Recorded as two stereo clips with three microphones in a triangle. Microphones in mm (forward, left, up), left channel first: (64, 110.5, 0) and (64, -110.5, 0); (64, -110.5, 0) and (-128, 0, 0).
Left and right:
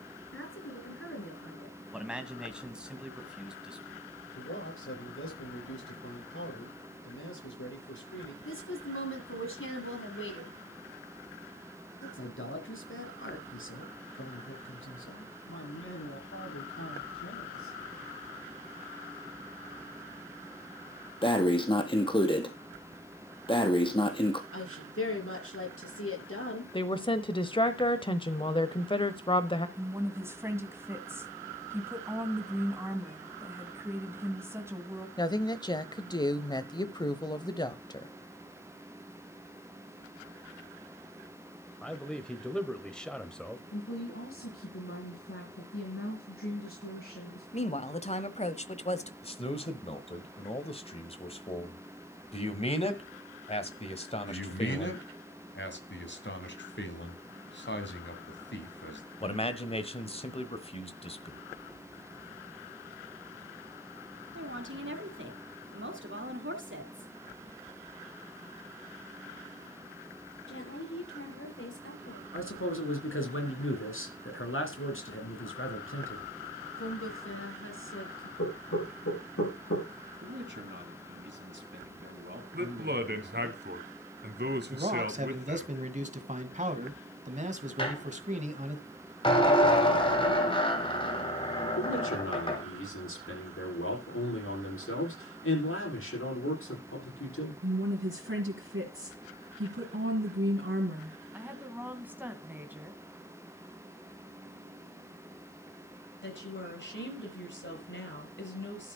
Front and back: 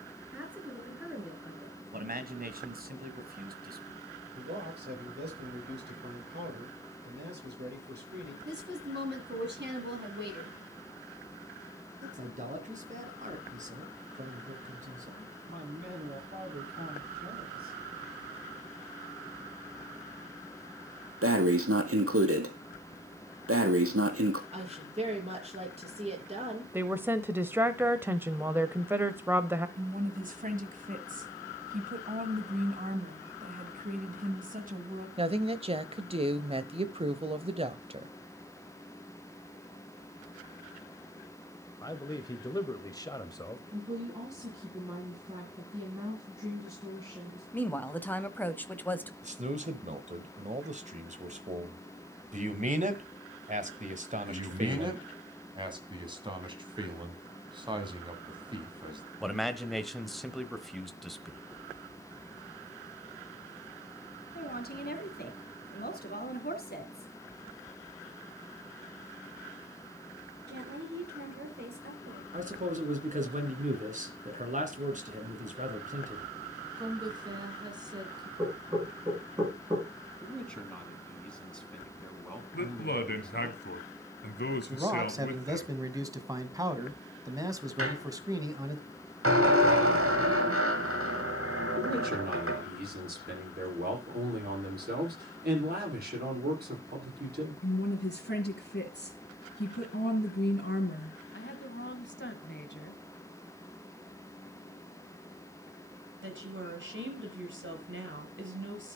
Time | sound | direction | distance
0.3 | a woman speaking | 70° left | 5 m
1.9 | a man speaking | 175° right | 1.8 m
4.3 | a man speaking | 110° left | 7 m
8.4 | a woman speaking | 110° left | 8.5 m
12.0 | a man speaking | 100° left | 3 m
15.5 | a man speaking | 105° left | 7.5 m
21.2 | breathing | 155° left | 2 m
24.5 | a woman speaking | 90° left | 5.5 m
26.7 | a woman speaking | 85° left | 0.9 m
29.8 | a woman speaking | 165° right | 2.0 m
35.2 | a woman speaking | 135° left | 0.9 m
41.8 | a man speaking | 10° left | 1.0 m
43.7 | a woman speaking | 80° left | 4 m
47.5 | a woman speaking | 50° left | 1.2 m
49.2 | a man speaking | 130° left | 1.5 m
52.3 | a man speaking | 130° left | 1.8 m
54.3 | a man speaking | 85° left | 2.5 m
59.2 | a man speaking | 60° left | 1.2 m
64.3 | a woman speaking | 70° right | 3.5 m
70.5 | a woman speaking | 110° left | 6 m
72.3 | a man speaking | 100° left | 3 m
76.8 | a woman speaking | 80° left | 2.5 m
78.4 | knocking | 75° left | 6.5 m
80.2 | a man speaking | 115° right | 3 m
82.5 | a man speaking | 60° right | 2.5 m
84.7 | a man speaking | 140° right | 1.9 m
87.8 | a squeak | 155° left | 2.5 m
91.8 | a man speaking | 105° left | 8.5 m
97.6 | a woman speaking | 65° right | 3 m
101.3 | a woman speaking | 10° right | 2 m
106.2 | a woman speaking | 120° left | 5.5 m